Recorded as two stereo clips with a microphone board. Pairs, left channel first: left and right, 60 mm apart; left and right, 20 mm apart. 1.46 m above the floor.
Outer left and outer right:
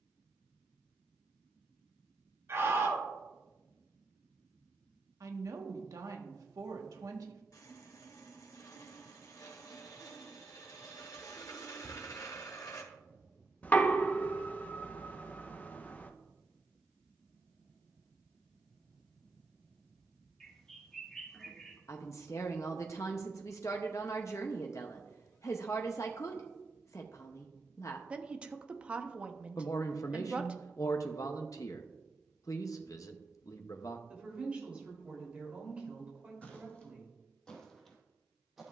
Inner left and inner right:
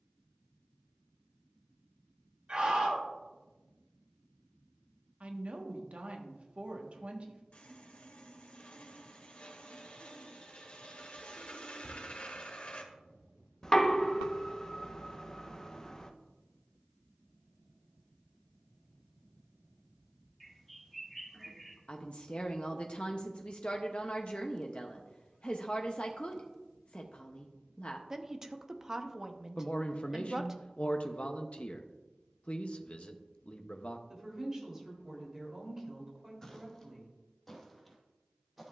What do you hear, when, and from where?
2.5 s a scream: 45° right (ahead or behind), 2.5 m
5.2 s a woman speaking: 65° right (ahead or behind), 1.2 m
7.5 s sawing: 70° left (ahead or behind), 1.4 m
11.8 s a thud: 65° left (ahead or behind), 2.5 m
13.6 s knocking: 25° left (ahead or behind), 0.6 m
20.4 s a bird: 10° left (ahead or behind), 1.4 m
21.9 s a woman speaking: 55° left (ahead or behind), 0.6 m
28.1 s a woman speaking: 20° right (ahead or behind), 0.8 m
29.6 s a man speaking: 65° left (ahead or behind), 0.6 m
34.1 s a woman speaking: 20° right (ahead or behind), 3 m
36.4 s footsteps: 25° left (ahead or behind), 2.5 m; by 38.7 s 5° right (ahead or behind), 2.5 m